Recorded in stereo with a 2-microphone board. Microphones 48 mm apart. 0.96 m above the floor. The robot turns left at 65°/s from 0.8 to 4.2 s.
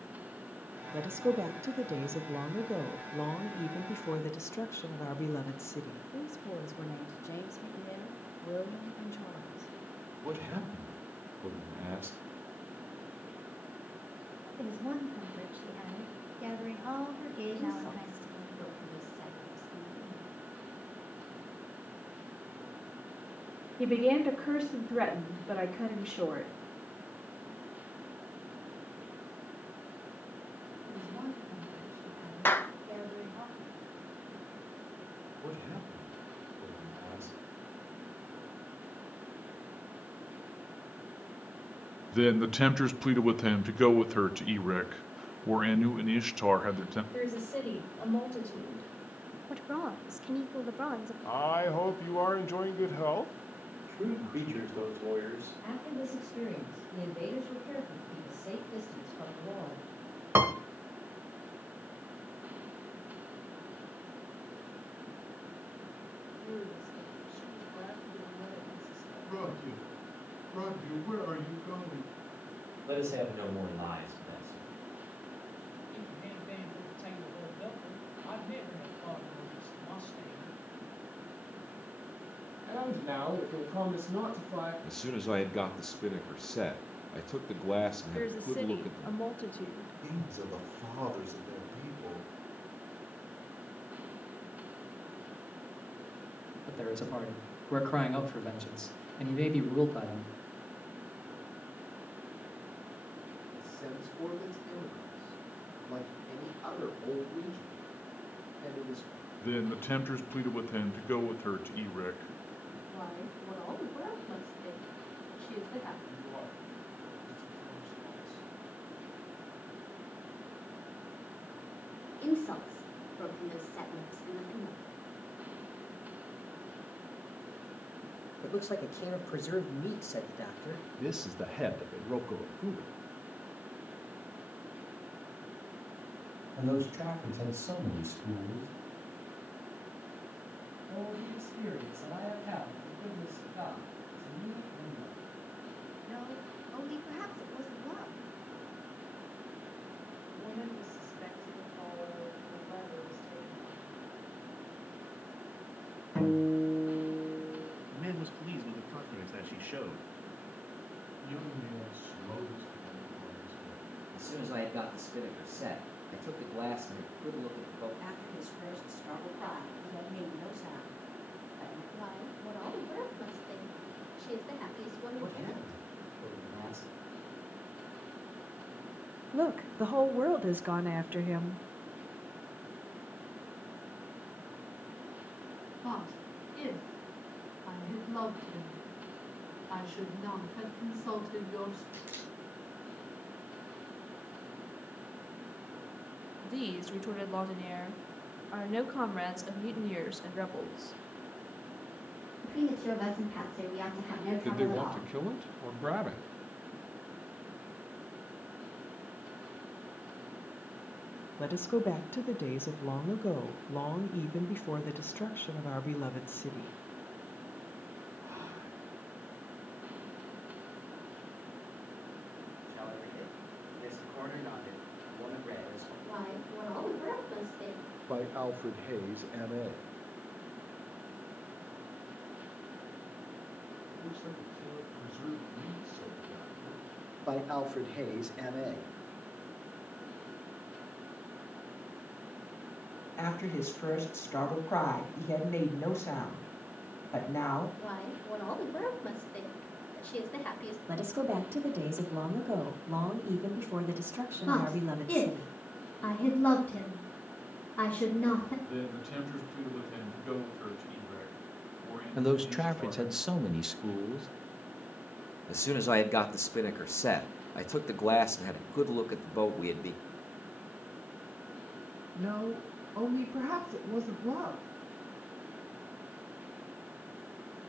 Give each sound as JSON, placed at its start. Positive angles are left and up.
{"t": 0.9, "sound": "a woman speaking", "azimuth_deg": -45, "distance_m": 0.9}
{"t": 6.1, "sound": "a woman speaking", "side_deg": 75, "distance_m": 1.1}
{"t": 10.2, "sound": "a man speaking", "side_deg": -55, "distance_m": 1.5}
{"t": 14.4, "sound": "a woman speaking", "side_deg": -35, "distance_m": 1.5}
{"t": 17.6, "sound": "a woman speaking", "side_deg": 10, "distance_m": 3.0}
{"t": 23.8, "sound": "a woman speaking", "side_deg": -15, "distance_m": 1.7}
{"t": 30.7, "sound": "a woman speaking", "side_deg": -80, "distance_m": 5.0}
{"t": 32.5, "sound": "a clap", "side_deg": 50, "distance_m": 0.7}
{"t": 35.4, "sound": "a man speaking", "side_deg": -80, "distance_m": 3.5}
{"t": 42.1, "sound": "a man speaking", "side_deg": -10, "distance_m": 0.5}
{"t": 47.1, "sound": "a woman speaking", "side_deg": 25, "distance_m": 5.0}
{"t": 49.5, "sound": "a woman speaking", "side_deg": -15, "distance_m": 0.8}
{"t": 51.2, "sound": "a man speaking", "side_deg": 70, "distance_m": 0.6}
{"t": 53.9, "sound": "a man speaking", "side_deg": -70, "distance_m": 2.5}
{"t": 55.6, "sound": "a woman speaking", "side_deg": -10, "distance_m": 3.5}
{"t": 60.4, "sound": "a piano", "side_deg": -50, "distance_m": 1.0}
{"t": 66.4, "sound": "a woman speaking", "side_deg": 10, "distance_m": 8.0}
{"t": 69.3, "sound": "a man speaking", "side_deg": 0, "distance_m": 6.5}
{"t": 72.9, "sound": "a man speaking", "side_deg": -80, "distance_m": 5.5}
{"t": 75.9, "sound": "a woman speaking", "side_deg": 25, "distance_m": 5.5}
{"t": 82.7, "sound": "a man speaking", "side_deg": -60, "distance_m": 5.5}
{"t": 84.8, "sound": "a man speaking", "side_deg": 10, "distance_m": 0.6}
{"t": 88.1, "sound": "a woman speaking", "side_deg": 35, "distance_m": 0.6}
{"t": 90.0, "sound": "a man speaking", "side_deg": -80, "distance_m": 2.5}
{"t": 96.7, "sound": "a man speaking", "side_deg": 15, "distance_m": 1.8}
{"t": 103.5, "sound": "a man speaking", "side_deg": 10, "distance_m": 7.5}
{"t": 109.4, "sound": "a man speaking", "side_deg": 50, "distance_m": 0.8}
{"t": 112.9, "sound": "a woman speaking", "side_deg": 25, "distance_m": 7.0}
{"t": 116.0, "sound": "a man speaking", "side_deg": 10, "distance_m": 5.0}
{"t": 122.2, "sound": "a woman speaking", "side_deg": 40, "distance_m": 2.5}
{"t": 128.4, "sound": "a man speaking", "side_deg": 70, "distance_m": 1.2}
{"t": 131.0, "sound": "a man speaking", "side_deg": -10, "distance_m": 0.7}
{"t": 136.6, "sound": "a man speaking", "side_deg": -80, "distance_m": 5.0}
{"t": 140.9, "sound": "a man speaking", "side_deg": -65, "distance_m": 6.5}
{"t": 146.0, "sound": "a woman speaking", "side_deg": -15, "distance_m": 2.0}
{"t": 150.2, "sound": "a woman speaking", "side_deg": 15, "distance_m": 7.0}
{"t": 156.2, "sound": "a guitar", "side_deg": -5, "distance_m": 6.5}
{"t": 157.9, "sound": "a man speaking", "side_deg": -40, "distance_m": 1.2}
{"t": 161.2, "sound": "a man speaking", "side_deg": -45, "distance_m": 2.5}
{"t": 164.1, "sound": "a man speaking", "side_deg": -70, "distance_m": 1.4}
{"t": 168.0, "sound": "a woman speaking", "side_deg": -20, "distance_m": 5.5}
{"t": 171.9, "sound": "a woman speaking", "side_deg": -5, "distance_m": 4.0}
{"t": 175.2, "sound": "a man speaking", "side_deg": -70, "distance_m": 4.0}
{"t": 179.3, "sound": "a woman speaking", "side_deg": -45, "distance_m": 0.6}
{"t": 185.8, "sound": "a woman speaking", "side_deg": 0, "distance_m": 8.0}
{"t": 191.9, "sound": "a camera shutter", "side_deg": -50, "distance_m": 3.5}
{"t": 196.4, "sound": "a woman speaking", "side_deg": 0, "distance_m": 0.8}
{"t": 202.4, "sound": "a woman speaking", "side_deg": -5, "distance_m": 3.0}
{"t": 204.4, "sound": "a man speaking", "side_deg": -20, "distance_m": 0.7}
{"t": 211.4, "sound": "a woman speaking", "side_deg": 50, "distance_m": 0.7}
{"t": 218.2, "sound": "whispering", "side_deg": -85, "distance_m": 5.0}
{"t": 222.7, "sound": "a man speaking", "side_deg": -80, "distance_m": 4.0}
{"t": 226.0, "sound": "a woman speaking", "side_deg": -25, "distance_m": 3.5}
{"t": 228.1, "sound": "a man speaking", "side_deg": -40, "distance_m": 0.6}
{"t": 233.9, "sound": "a man speaking", "side_deg": -15, "distance_m": 6.5}
{"t": 237.2, "sound": "a man speaking", "side_deg": -20, "distance_m": 1.5}
{"t": 243.2, "sound": "a woman speaking", "side_deg": 70, "distance_m": 1.9}
{"t": 247.8, "sound": "a woman speaking", "side_deg": 30, "distance_m": 2.5}
{"t": 250.9, "sound": "a woman speaking", "side_deg": -60, "distance_m": 1.7}
{"t": 254.5, "sound": "a woman speaking", "side_deg": 35, "distance_m": 2.0}
{"t": 258.6, "sound": "a man speaking", "side_deg": -5, "distance_m": 5.5}
{"t": 262.1, "sound": "a man speaking", "side_deg": -15, "distance_m": 0.7}
{"t": 265.5, "sound": "a man speaking", "side_deg": 70, "distance_m": 0.8}
{"t": 272.1, "sound": "a woman speaking", "side_deg": -65, "distance_m": 1.2}